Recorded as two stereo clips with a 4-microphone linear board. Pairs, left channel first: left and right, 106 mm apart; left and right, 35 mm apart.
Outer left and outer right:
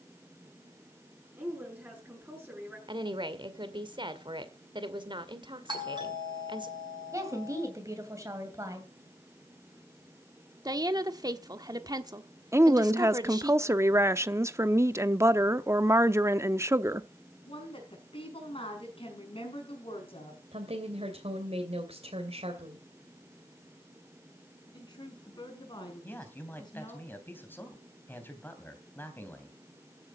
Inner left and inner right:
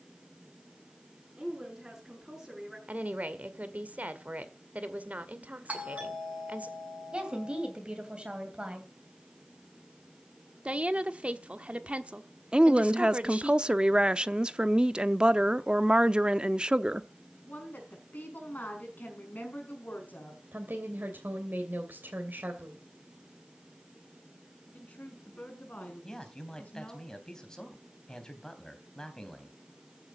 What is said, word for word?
England has compulsory rec- At any rate, it could be said for it that it was not intoxicating. And yes, indeed, the beautiful shell replied. Diana the Faithful had a pencil. England has compulsory she... rations for meat and butter, or margarine and sugar. One that the feeble-minded can remember the words of. Something in her tone made Noakes turn sharply. In truth, the birds of Ireland. Yes, you might fetch me a piece of soap, answered Butler, laughingly.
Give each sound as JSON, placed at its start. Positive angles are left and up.
{"t": 1.4, "sound": "a woman speaking", "side_deg": -15, "distance_m": 7.5}
{"t": 2.9, "sound": "a woman speaking", "side_deg": -45, "distance_m": 2.0}
{"t": 5.7, "sound": "a doorbell", "side_deg": -45, "distance_m": 7.5}
{"t": 7.1, "sound": "a woman speaking", "side_deg": -30, "distance_m": 2.5}
{"t": 10.7, "sound": "a woman speaking", "side_deg": -35, "distance_m": 1.1}
{"t": 12.5, "sound": "a woman speaking", "side_deg": -25, "distance_m": 0.7}
{"t": 17.5, "sound": "a woman speaking", "side_deg": 55, "distance_m": 5.5}
{"t": 20.5, "sound": "a woman speaking", "side_deg": -65, "distance_m": 3.0}
{"t": 24.7, "sound": "a woman speaking", "side_deg": 40, "distance_m": 5.5}
{"t": 26.0, "sound": "a man speaking", "side_deg": 20, "distance_m": 3.0}